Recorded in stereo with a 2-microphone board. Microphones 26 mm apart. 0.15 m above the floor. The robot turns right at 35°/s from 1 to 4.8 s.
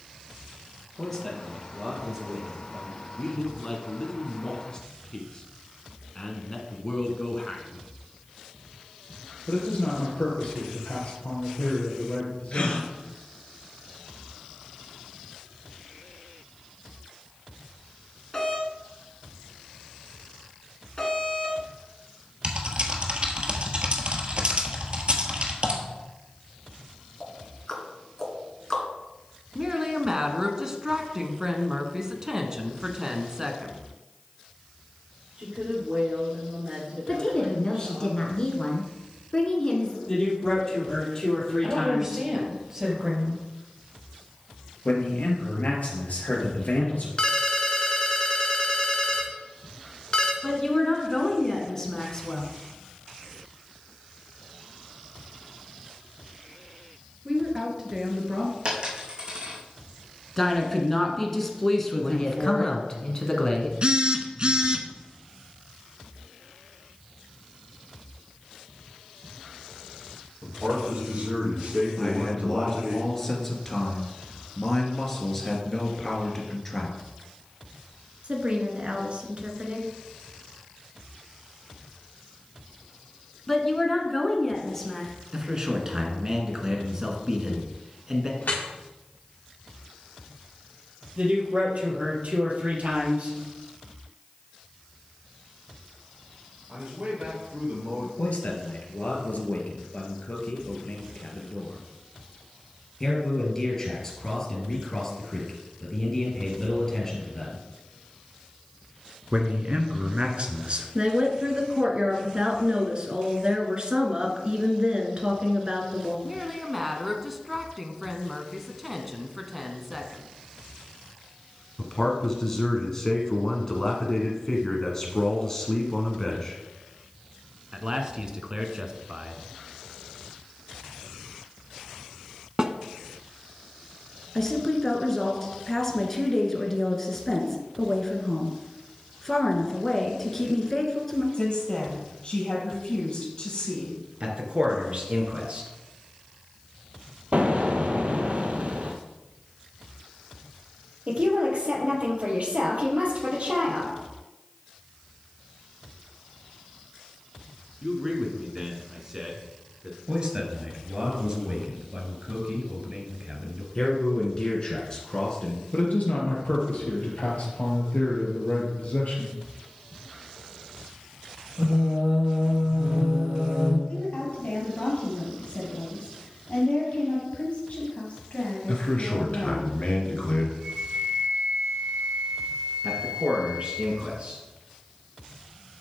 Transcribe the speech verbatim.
Constantly, while I was away, we looked like little modest pigs, and let the world go hang. But it is not our purpose here to pass upon the theory of the right of possession. Merely a matter of distracting friend Murphy's attention for ten seconds. She could have wailed and lamented. But David would know she did not need one. Bringing him his... The Duke wrote to her two or three I times. I don't understand, said Grim. When the Emperor Maximus heard that the Vandals... But you were not going yet, Miss Maxwell. We were out today on the Broad. Dinah could not be displeased with when him he had come it. out into the glade. Parth is deserted. I had lost all sense of time. My muscles had no power to contract. Sabrina, the eldest, interpreted. But you were not going yet, Miss Mac. After a short time, a man declared himself beaten, and then... The Duke wrote to her two or three times. On his way back through the moat... Once that night, Rod was awakened by Mukoki opening the cabin door. Caribou and deer tracks crossed and recrossed the creek, but the Indian paid little attention to them. When the Emperor Maximus... They went through the courtyard without notice, although there were some up, even then, talking about the bull. Merely a matter of distracting friend Murphy's attention for ten seconds. The park was deserted, save for one dilapidated figure that sprawled asleep on a bench. At last he is declared justified. I simply felt resolved to pass my two days' ordeal of suspense away from home, far enough away to keep me faithful to my... Since then, she had refused to see. At the coroner's inquest. If you will accept nothing for yourself, you must for the child. You agree with me then, I said. That twice that night, Rod was awakened by Mukoki opening the cabin door. Caribou and deer tracks crossed in. But it is not my purpose here to pass upon the theory of the right of possession. Uh... We were out today on the Bronte Road, said Rose, and there came up Prince Chikhov's drag. After a short time, the man declared. At the coroner's inquest.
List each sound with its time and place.
1.0 s a man speaking: 160° left, 3 m; by 3.1 s 130° right, 3 m
3.2 s a man speaking: 20° left (ahead or behind), 1.4 m; by 7.8 s 30° left (ahead or behind), 1.4 m
9.5 s a man speaking: 55° left (ahead or behind), 3.5 m
12.5 s a gasp: 50° left (ahead or behind), 1.3 m
18.3 s a doorbell: 25° left (ahead or behind), 1.9 m
22.4 s typing on a keyboard: 40° right (ahead or behind), 1.5 m
27.2 s ticking: 25° left (ahead or behind), 2 m
29.6 s a woman speaking: 25° right (ahead or behind), 1.2 m
35.4 s a woman speaking: 45° right (ahead or behind), 5 m
37.1 s a woman speaking: 30° left (ahead or behind), 1.7 m
40.1 s a man speaking: 35° left (ahead or behind), 3 m
41.6 s a woman speaking: 15° right (ahead or behind), 3 m
44.9 s a man speaking: 60° left (ahead or behind), 3.5 m
47.2 s a ringtone: 35° left (ahead or behind), 1.4 m
50.4 s a woman speaking: 20° left (ahead or behind), 1.6 m
57.2 s a woman speaking: 20° right (ahead or behind), 2 m
58.6 s a dropped coin: 35° right (ahead or behind), 3 m
60.4 s a woman speaking: 10° left (ahead or behind), 1.5 m
62.0 s a man speaking: 25° left (ahead or behind), 1.4 m
63.8 s a phone buzzing: 35° right (ahead or behind), 0.9 m
70.4 s a man speaking: 55° right (ahead or behind), 4 m
72.0 s a man speaking: 10° left (ahead or behind), 2 m
78.2 s a woman speaking: 45° right (ahead or behind), 2 m
83.5 s a woman speaking: 10° left (ahead or behind), 1.6 m
85.3 s a man speaking: 25° right (ahead or behind), 1.8 m
88.4 s dripping: 85° left, 4 m
91.2 s a man speaking: 55° right (ahead or behind), 3.5 m
96.7 s a man speaking: 55° right (ahead or behind), 4 m
98.2 s a man speaking: 60° left (ahead or behind), 2 m
103.0 s a man speaking: 20° left (ahead or behind), 3.5 m
109.3 s a man speaking: 45° right (ahead or behind), 1.4 m
111.0 s a woman speaking: 35° right (ahead or behind), 1.9 m
116.2 s a woman speaking: 5° right (ahead or behind), 1.1 m
121.8 s a man speaking: 20° left (ahead or behind), 1.5 m
127.7 s a man speaking: 30° right (ahead or behind), 1.1 m
132.6 s a snare drum: 25° right (ahead or behind), 0.6 m
134.3 s a woman speaking: 15° left (ahead or behind), 1.7 m
141.3 s a woman speaking: 35° left (ahead or behind), 4.5 m
144.2 s a man speaking: 45° right (ahead or behind), 2.5 m
147.3 s an explosion: 55° right (ahead or behind), 1.3 m
151.1 s a woman speaking: 55° right (ahead or behind), 3 m
157.8 s a man speaking: 20° right (ahead or behind), 1.7 m
160.1 s a man speaking: 35° right (ahead or behind), 2.5 m
163.8 s a man speaking: 25° left (ahead or behind), 1.9 m
165.7 s a man speaking: 55° left (ahead or behind), 3.5 m
171.6 s singing: 80° right, 3 m
173.9 s a woman speaking: 50° left (ahead or behind), 2.5 m
178.7 s a man speaking: 50° left (ahead or behind), 2 m
180.6 s a flute: 70° right (ahead or behind), 4 m
182.8 s a man speaking: 40° right (ahead or behind), 1.9 m